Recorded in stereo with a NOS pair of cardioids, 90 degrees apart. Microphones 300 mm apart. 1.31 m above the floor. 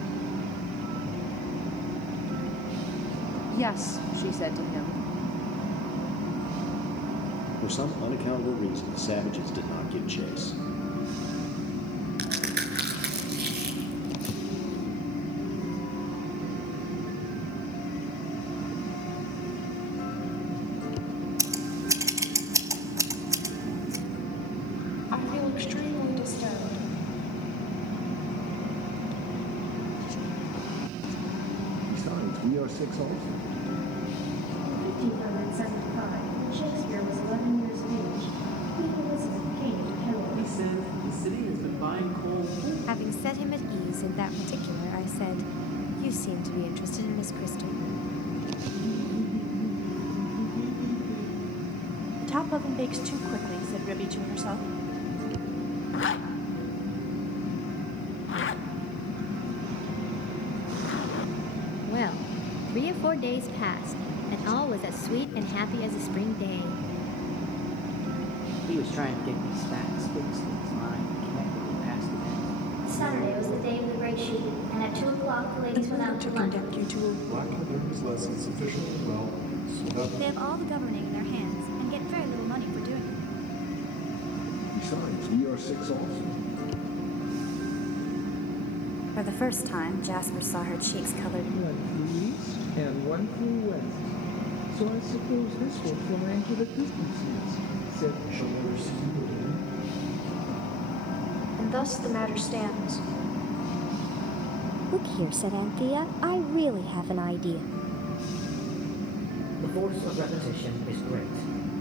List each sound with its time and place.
3.5 s a woman speaking: 10° left, 3 m
7.6 s a man speaking: 20° left, 3.5 m
12.2 s a crack: 35° right, 7.5 m
21.4 s scissors: 10° right, 1.7 m
25.1 s a woman speaking: 60° left, 7 m
31.9 s a man speaking: 55° right, 1.9 m
34.6 s a woman speaking: 30° right, 9.5 m
40.4 s a woman speaking: 55° right, 3 m
42.9 s a woman speaking: 70° left, 1.5 m
48.7 s laughter: 10° right, 6.5 m
52.2 s a woman speaking: 5° right, 3 m
55.9 s a zipper: 40° left, 1.9 m
61.9 s a woman speaking: 35° left, 2 m
68.7 s a man speaking: straight ahead, 3 m
72.9 s a woman speaking: 65° right, 9.5 m
75.8 s a woman speaking: 55° left, 3.5 m
77.3 s a man speaking: 25° right, 10 m
80.2 s a woman speaking: 60° right, 1.6 m
84.7 s a man speaking: 50° left, 2.5 m
89.2 s a woman speaking: 5° left, 2.5 m
91.5 s a woman speaking: 40° left, 1.9 m
98.2 s a man speaking: 55° right, 8 m
101.6 s a woman speaking: 5° left, 6.5 m
104.9 s a woman speaking: 15° right, 1.0 m
109.6 s a man speaking: 30° right, 5.5 m